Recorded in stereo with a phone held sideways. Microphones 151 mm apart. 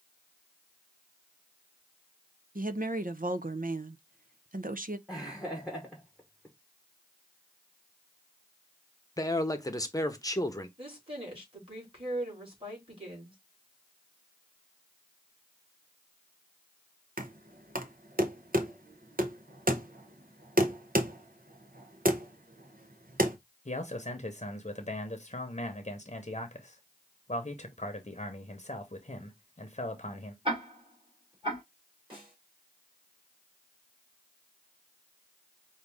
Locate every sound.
2.5 s a woman speaking: 65° right (ahead or behind), 0.6 m
5.1 s laughter: 5° right (ahead or behind), 1.0 m
9.2 s a man speaking: 25° left (ahead or behind), 0.8 m
10.8 s a woman speaking: 40° right (ahead or behind), 3.5 m
17.2 s knocking: 70° right (ahead or behind), 0.8 m
23.6 s a man speaking: 50° left (ahead or behind), 0.8 m
30.4 s ticking: 40° right (ahead or behind), 2.5 m
32.1 s a snare drum: 35° right (ahead or behind), 3 m